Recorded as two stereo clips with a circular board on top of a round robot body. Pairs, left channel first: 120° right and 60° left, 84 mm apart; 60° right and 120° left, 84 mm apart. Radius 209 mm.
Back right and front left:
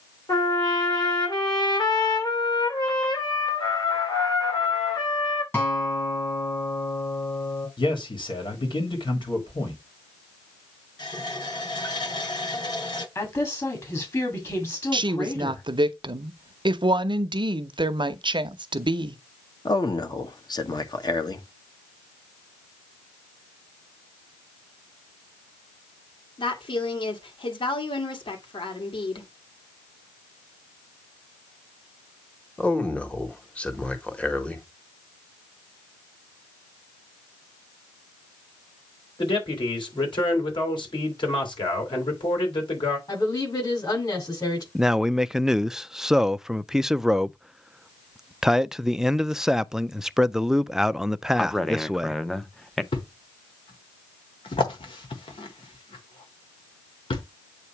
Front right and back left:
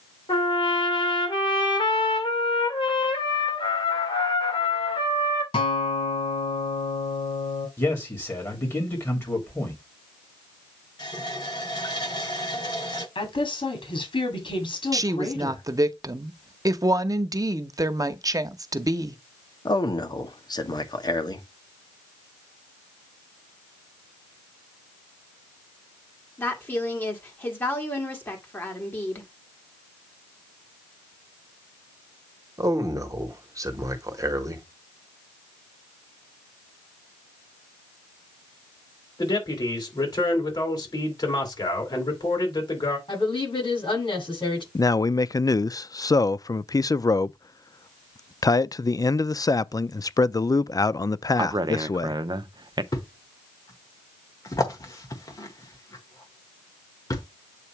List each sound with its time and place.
0.3 s a trumpet: 85° right, 2.5 m
5.5 s a guitar: 55° right, 1.6 m
7.8 s a man speaking: 120° right, 2.5 m
11.0 s a running tap: 90° right, 6 m
13.2 s a woman speaking: 75° right, 2.5 m
14.9 s a woman speaking: 75° left, 0.9 m
19.6 s a man speaking: 90° right, 1.6 m
26.4 s a woman speaking: 125° right, 2.0 m
32.6 s a man speaking: 165° left, 1.6 m
39.2 s a man speaking: 100° right, 3.5 m
43.1 s a woman speaking: 80° right, 6 m
44.8 s a man speaking: 25° right, 0.5 m
51.4 s a man speaking: 155° left, 0.8 m
52.9 s a thud: 110° right, 0.8 m